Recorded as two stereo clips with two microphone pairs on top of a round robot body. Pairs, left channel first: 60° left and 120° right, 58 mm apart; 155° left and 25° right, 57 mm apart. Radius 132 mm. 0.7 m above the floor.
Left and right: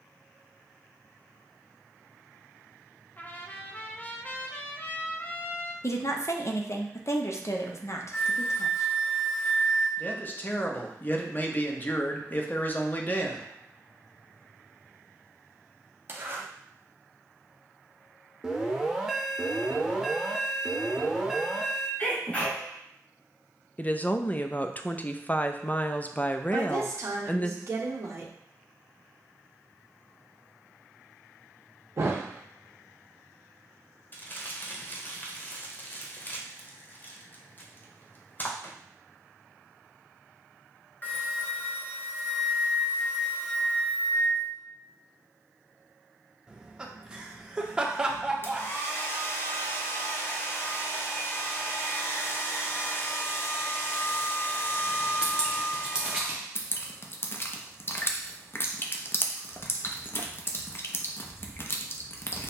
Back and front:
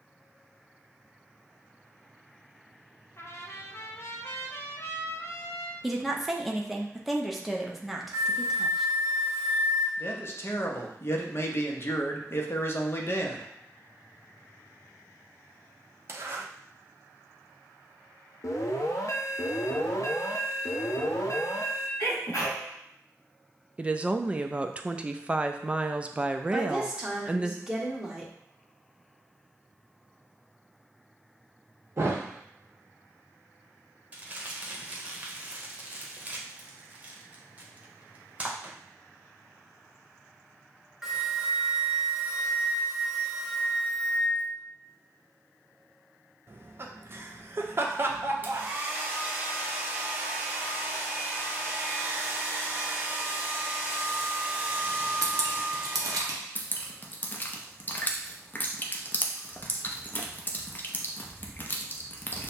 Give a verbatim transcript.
He did not say anything, but they understood it was not to be touched. Death is terrible, yet it may be endured if there is only death. It is only about twenty-five miles by rail. By this time, and it was getting light.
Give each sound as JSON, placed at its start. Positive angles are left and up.
{"t": 3.2, "sound": "a trumpet", "azimuth_deg": 120, "distance_m": 0.7}
{"t": 5.8, "sound": "a woman speaking", "azimuth_deg": 55, "distance_m": 0.8}
{"t": 8.1, "sound": "a flute", "azimuth_deg": -15, "distance_m": 0.8}
{"t": 10.0, "sound": "a man speaking", "azimuth_deg": 115, "distance_m": 0.9}
{"t": 16.1, "sound": "a zipper", "azimuth_deg": -70, "distance_m": 0.9}
{"t": 18.4, "sound": "an alarm", "azimuth_deg": 160, "distance_m": 0.8}
{"t": 22.0, "sound": "a sneeze", "azimuth_deg": 120, "distance_m": 1.9}
{"t": 23.8, "sound": "a woman speaking", "azimuth_deg": 10, "distance_m": 0.5}
{"t": 26.5, "sound": "a woman speaking", "azimuth_deg": -100, "distance_m": 1.4}
{"t": 32.0, "sound": "a thud", "azimuth_deg": -75, "distance_m": 0.8}
{"t": 34.1, "sound": "crumpling", "azimuth_deg": 15, "distance_m": 1.1}
{"t": 41.0, "sound": "a flute", "azimuth_deg": 35, "distance_m": 1.1}
{"t": 46.5, "sound": "laughter", "azimuth_deg": -55, "distance_m": 1.0}
{"t": 48.4, "sound": "a hair dryer", "azimuth_deg": 20, "distance_m": 1.2}
{"t": 55.2, "sound": "dripping", "azimuth_deg": -40, "distance_m": 0.7}
{"t": 56.5, "sound": "dripping", "azimuth_deg": 105, "distance_m": 0.7}